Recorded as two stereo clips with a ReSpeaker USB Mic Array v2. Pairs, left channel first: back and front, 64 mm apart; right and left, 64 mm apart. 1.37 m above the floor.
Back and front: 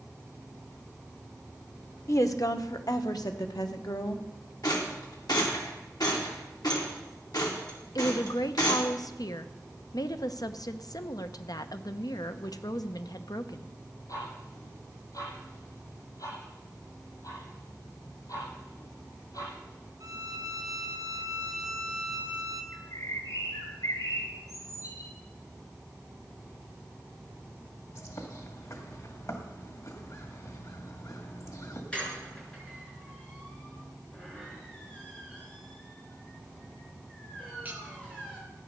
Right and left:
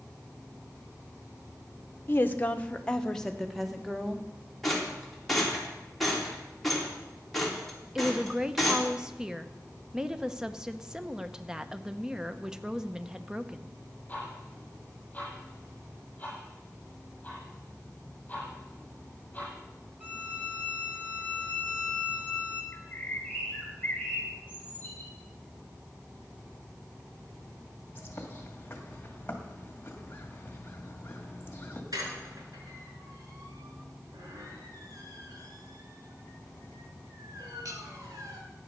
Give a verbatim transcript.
He is gone forever, said the peasant girl. It was a great hollow sphere, made of a substance similar to that of the mirror which Rosamond had broken.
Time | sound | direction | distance
2.1 | a woman speaking | 145° right | 1.0 m
4.6 | a rattle | straight behind | 3 m
8.0 | a woman speaking | 170° left | 0.8 m
14.1 | ticking | 155° right | 9 m
20.0 | a violin | 25° left | 2 m
22.7 | a bird | 160° right | 4.5 m
27.9 | a bird | 150° right | 2 m
31.9 | a squeak | 110° left | 5 m
37.6 | cutlery clinking | 65° left | 1.7 m